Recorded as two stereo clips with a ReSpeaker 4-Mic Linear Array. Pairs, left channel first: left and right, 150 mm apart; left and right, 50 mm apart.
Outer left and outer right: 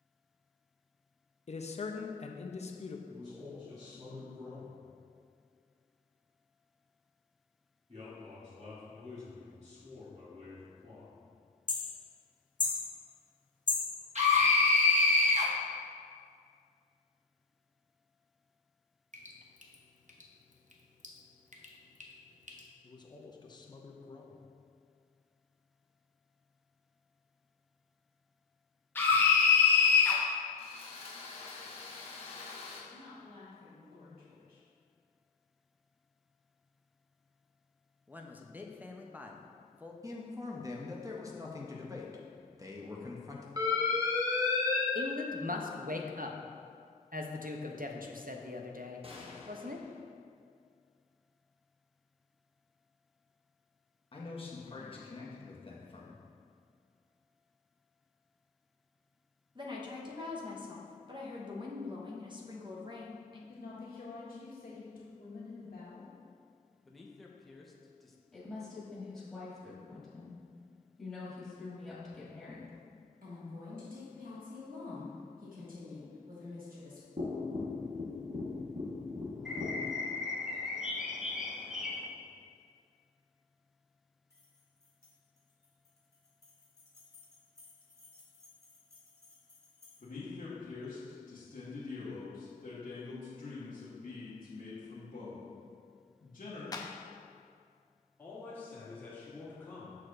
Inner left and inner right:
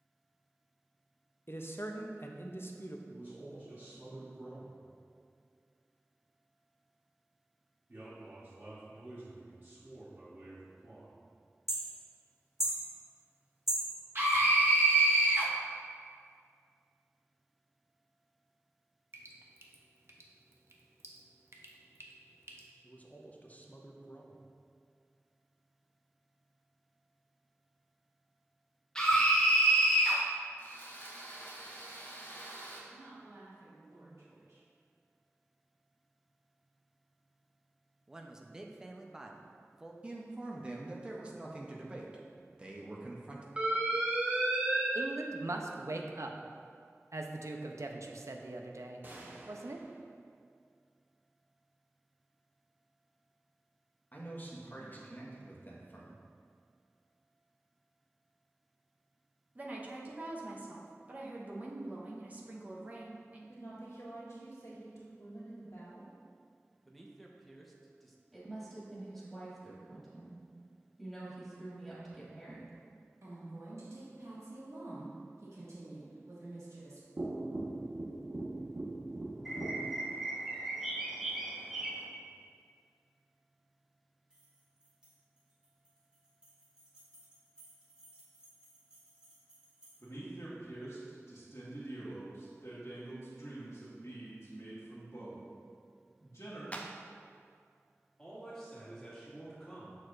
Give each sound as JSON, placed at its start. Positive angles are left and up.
{"t": 1.5, "sound": "a man speaking", "side_deg": 45, "distance_m": 0.5}
{"t": 3.1, "sound": "a man speaking", "side_deg": -50, "distance_m": 1.9}
{"t": 7.9, "sound": "a man speaking", "side_deg": -50, "distance_m": 2.0}
{"t": 11.7, "sound": "hammering", "side_deg": 60, "distance_m": 0.9}
{"t": 14.2, "sound": "a scream", "side_deg": -50, "distance_m": 1.1}
{"t": 19.1, "sound": "dripping", "side_deg": -55, "distance_m": 0.6}
{"t": 22.8, "sound": "a man speaking", "side_deg": 30, "distance_m": 0.6}
{"t": 28.9, "sound": "a scream", "side_deg": 15, "distance_m": 0.7}
{"t": 30.6, "sound": "sawing", "side_deg": 40, "distance_m": 1.2}
{"t": 32.9, "sound": "a woman speaking", "side_deg": -80, "distance_m": 1.9}
{"t": 38.1, "sound": "a man speaking", "side_deg": -10, "distance_m": 0.5}
{"t": 40.0, "sound": "a man speaking", "side_deg": -20, "distance_m": 0.6}
{"t": 43.6, "sound": "an alarm", "side_deg": -25, "distance_m": 1.0}
{"t": 45.0, "sound": "a man speaking", "side_deg": -70, "distance_m": 0.5}
{"t": 49.0, "sound": "a gunshot", "side_deg": -40, "distance_m": 0.8}
{"t": 54.1, "sound": "a man speaking", "side_deg": 35, "distance_m": 1.2}
{"t": 59.5, "sound": "a woman speaking", "side_deg": -30, "distance_m": 0.8}
{"t": 63.5, "sound": "a woman speaking", "side_deg": 75, "distance_m": 1.8}
{"t": 66.8, "sound": "a man speaking", "side_deg": 0, "distance_m": 0.7}
{"t": 68.3, "sound": "a woman speaking", "side_deg": 0, "distance_m": 2.0}
{"t": 73.2, "sound": "a woman speaking", "side_deg": -70, "distance_m": 1.4}
{"t": 77.2, "sound": "tapping", "side_deg": -70, "distance_m": 1.1}
{"t": 79.5, "sound": "a bird", "side_deg": -5, "distance_m": 1.0}
{"t": 84.3, "sound": "keys jangling", "side_deg": -20, "distance_m": 1.7}
{"t": 90.0, "sound": "a man speaking", "side_deg": 70, "distance_m": 1.5}
{"t": 96.7, "sound": "a clap", "side_deg": 25, "distance_m": 0.5}
{"t": 98.2, "sound": "a man speaking", "side_deg": 15, "distance_m": 1.9}